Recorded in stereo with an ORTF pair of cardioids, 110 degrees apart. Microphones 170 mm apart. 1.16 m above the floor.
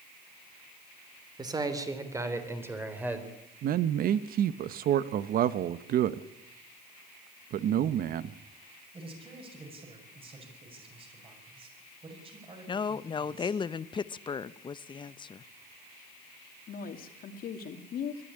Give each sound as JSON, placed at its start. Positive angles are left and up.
{"t": 1.4, "sound": "a man speaking", "azimuth_deg": -25, "distance_m": 3.0}
{"t": 3.6, "sound": "a man speaking", "azimuth_deg": -60, "distance_m": 0.9}
{"t": 8.9, "sound": "a man speaking", "azimuth_deg": -35, "distance_m": 7.0}
{"t": 12.7, "sound": "a woman speaking", "azimuth_deg": 30, "distance_m": 0.8}
{"t": 16.7, "sound": "a woman speaking", "azimuth_deg": 60, "distance_m": 2.5}